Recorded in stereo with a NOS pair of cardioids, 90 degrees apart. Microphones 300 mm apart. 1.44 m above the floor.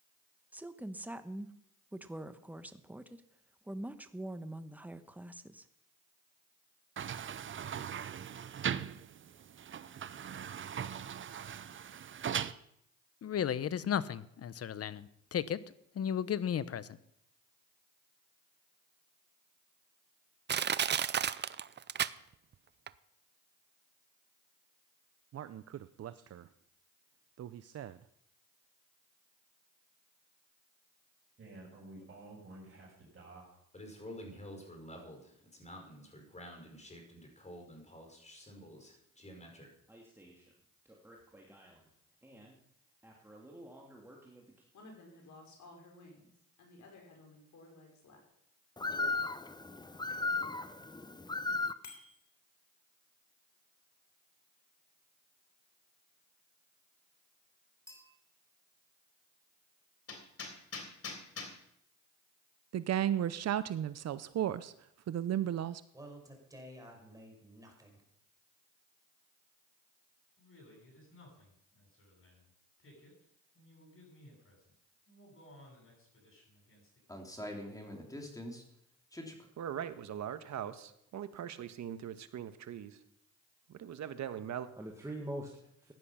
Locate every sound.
0.5 s a woman speaking: 5° right, 1.0 m
7.0 s a sliding door: 40° right, 0.7 m
13.2 s a man speaking: 50° left, 0.8 m
20.5 s crushing: 35° right, 0.5 m
25.3 s a man speaking: 50° right, 0.7 m
31.4 s a man speaking: 35° right, 6.5 m
33.7 s a man speaking: 20° left, 5.5 m
39.9 s a man speaking: 5° right, 2.5 m
44.7 s a woman speaking: 65° left, 5.5 m
48.8 s a bird: 15° left, 0.8 m
51.8 s a bicycle bell: 60° left, 3.5 m
57.9 s a bell: 10° left, 5 m
60.1 s hammering: 50° left, 3 m
62.7 s a woman speaking: 55° right, 0.7 m
65.9 s a man speaking: 10° right, 5.5 m
70.4 s a man speaking: 45° left, 9.5 m
77.1 s a man speaking: 10° left, 3 m
79.6 s a man speaking: 60° right, 1.3 m
84.8 s a man speaking: 10° right, 1.9 m